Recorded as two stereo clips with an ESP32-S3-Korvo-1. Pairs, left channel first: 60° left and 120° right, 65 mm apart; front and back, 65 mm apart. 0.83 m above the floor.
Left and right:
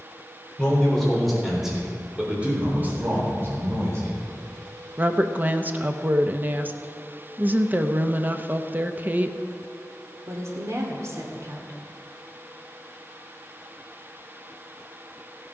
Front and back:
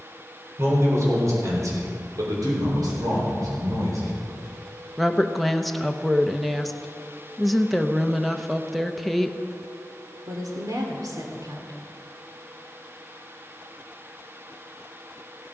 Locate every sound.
0.6 s a man speaking: 135° left, 4 m; by 4.2 s 160° right, 4.5 m
5.0 s a woman speaking: 90° right, 0.7 m
10.3 s a woman speaking: 160° right, 2 m